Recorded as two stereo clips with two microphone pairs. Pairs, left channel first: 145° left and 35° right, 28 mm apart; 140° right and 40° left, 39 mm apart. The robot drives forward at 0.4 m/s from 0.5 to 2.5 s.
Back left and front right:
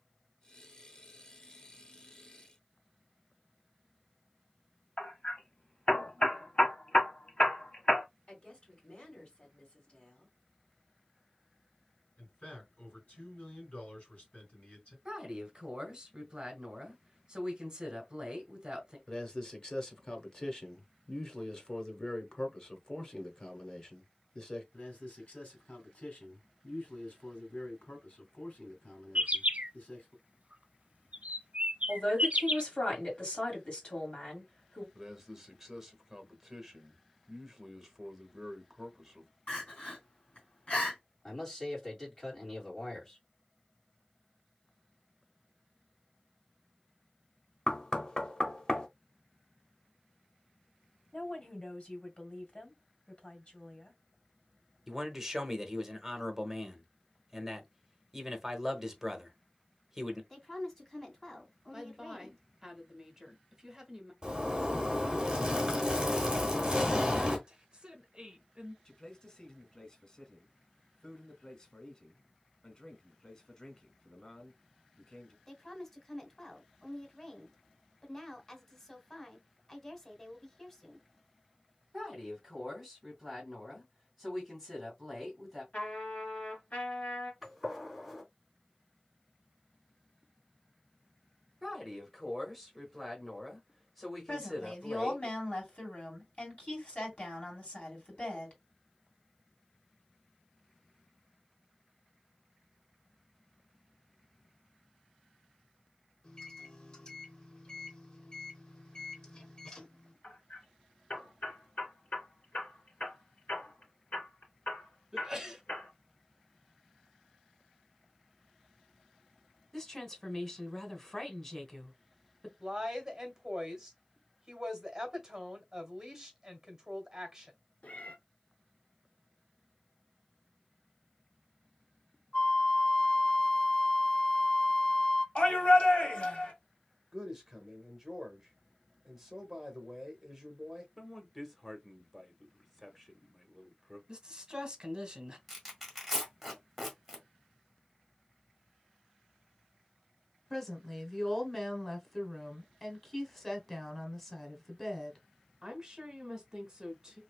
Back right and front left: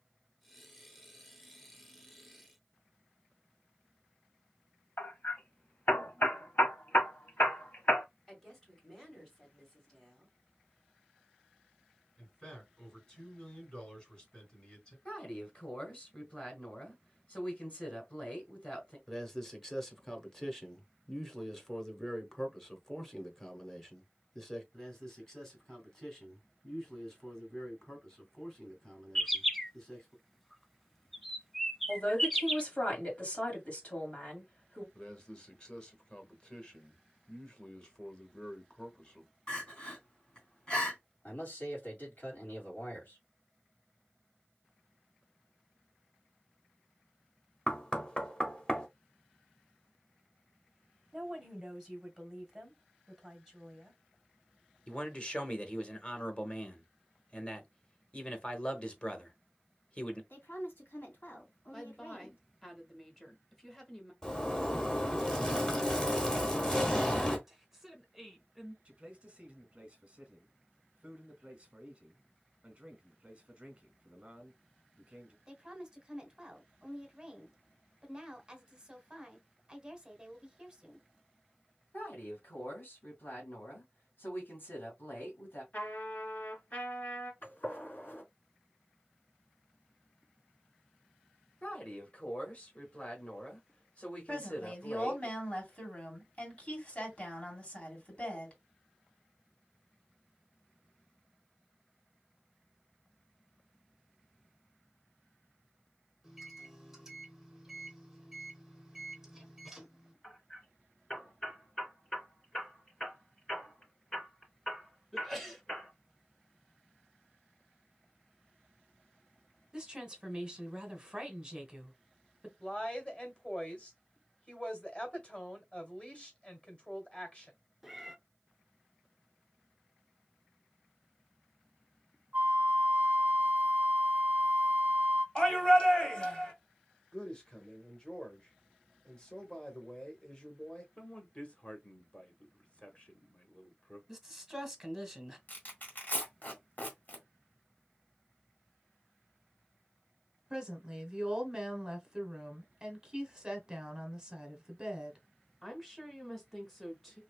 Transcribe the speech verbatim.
At Guestwick Manor, said Missus Dale. In fact, over two million dollars were spent in the attempt. Friday, of course, replied Nora, so we can sit up late without thinking. But as this excessive competition usually is for the very purpose of forcing the combination, this ex as this excessive competition usually is for the very purpose of forcing the combination, this ex Although the king was frightened at the sight of this tall man, who but as this excessive competition usually is for the very purpose of I must say if they did cut any of the wires. No one who knows you would believe them, replied Julia. He wanted to show me that he was an honorable man, and that, even if I loved his brother, he would... They promised to come at twelve. By the by, added the Major, if you have any... Takes an eight, and... She placed a seat in the place for sitting, food in the place for eating, and drink in the place for drinking, for the man who came to... They promised to come at twelve, only it rained. But now, as it is so fine, I dare say they will be here soon. Friday, of course, replied Nora, so we can sit up late without... Friday, of course, replied Nora, so we can Presently, sit up late... Presently, the old man left the room, and Keith sat down on the side of the bed. This transformation rather frightened Jegu. But lithe and poised, he was the epitome of leashed and controlled action. Are you ready? Good is coming, and George. And so, by the way, is your boy? Somewhat disheartened by the reception, my little crook. It's the stress condition. Presently, the old man left the room, and Keith sat down on the side of the bed. I'm sure you must think so too.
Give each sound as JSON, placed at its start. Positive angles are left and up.
{"t": 5.0, "sound": "hammering", "azimuth_deg": -170, "distance_m": 1.0}
{"t": 8.3, "sound": "a woman speaking", "azimuth_deg": 155, "distance_m": 2.0}
{"t": 12.2, "sound": "a man speaking", "azimuth_deg": 160, "distance_m": 3.0}
{"t": 15.1, "sound": "a woman speaking", "azimuth_deg": -95, "distance_m": 1.8}
{"t": 19.1, "sound": "a man speaking", "azimuth_deg": 155, "distance_m": 1.0}
{"t": 24.7, "sound": "a man speaking", "azimuth_deg": 145, "distance_m": 2.0}
{"t": 29.1, "sound": "a bird", "azimuth_deg": -55, "distance_m": 1.0}
{"t": 31.9, "sound": "a man speaking", "azimuth_deg": 180, "distance_m": 2.0}
{"t": 35.0, "sound": "a man speaking", "azimuth_deg": -110, "distance_m": 1.2}
{"t": 39.5, "sound": "crying", "azimuth_deg": 160, "distance_m": 3.0}
{"t": 41.2, "sound": "a man speaking", "azimuth_deg": -155, "distance_m": 2.5}
{"t": 47.7, "sound": "knocking", "azimuth_deg": 175, "distance_m": 0.8}
{"t": 51.1, "sound": "a woman speaking", "azimuth_deg": 125, "distance_m": 2.0}
{"t": 54.9, "sound": "a man speaking", "azimuth_deg": -110, "distance_m": 0.9}
{"t": 60.3, "sound": "a woman speaking", "azimuth_deg": -145, "distance_m": 2.0}
{"t": 61.7, "sound": "a woman speaking", "azimuth_deg": -85, "distance_m": 1.2}
{"t": 64.2, "sound": "a zipper", "azimuth_deg": -85, "distance_m": 1.5}
{"t": 67.5, "sound": "a woman speaking", "azimuth_deg": -35, "distance_m": 0.9}
{"t": 68.8, "sound": "a man speaking", "azimuth_deg": 95, "distance_m": 1.2}
{"t": 75.5, "sound": "a woman speaking", "azimuth_deg": 95, "distance_m": 1.0}
{"t": 81.9, "sound": "a woman speaking", "azimuth_deg": -125, "distance_m": 2.0}
{"t": 85.7, "sound": "a trumpet", "azimuth_deg": 175, "distance_m": 2.5}
{"t": 87.4, "sound": "a gunshot", "azimuth_deg": -130, "distance_m": 2.5}
{"t": 91.6, "sound": "a woman speaking", "azimuth_deg": -130, "distance_m": 1.4}
{"t": 94.3, "sound": "a woman speaking", "azimuth_deg": 170, "distance_m": 2.5}
{"t": 106.2, "sound": "a microwave", "azimuth_deg": 125, "distance_m": 0.9}
{"t": 110.2, "sound": "hammering", "azimuth_deg": 150, "distance_m": 2.0}
{"t": 115.1, "sound": "a sneeze", "azimuth_deg": -75, "distance_m": 1.2}
{"t": 119.7, "sound": "a woman speaking", "azimuth_deg": 100, "distance_m": 1.3}
{"t": 122.6, "sound": "a woman speaking", "azimuth_deg": -100, "distance_m": 1.7}
{"t": 127.8, "sound": "a cat meowing", "azimuth_deg": 130, "distance_m": 0.6}
{"t": 132.3, "sound": "a flute", "azimuth_deg": 85, "distance_m": 0.9}
{"t": 135.3, "sound": "a shout", "azimuth_deg": 165, "distance_m": 1.5}
{"t": 137.1, "sound": "a man speaking", "azimuth_deg": -100, "distance_m": 0.9}
{"t": 141.0, "sound": "a man speaking", "azimuth_deg": -135, "distance_m": 1.1}
{"t": 144.1, "sound": "a man speaking", "azimuth_deg": -50, "distance_m": 0.9}
{"t": 145.5, "sound": "tearing paper", "azimuth_deg": -130, "distance_m": 1.7}
{"t": 150.5, "sound": "a woman speaking", "azimuth_deg": 80, "distance_m": 1.0}
{"t": 155.6, "sound": "a woman speaking", "azimuth_deg": -65, "distance_m": 1.2}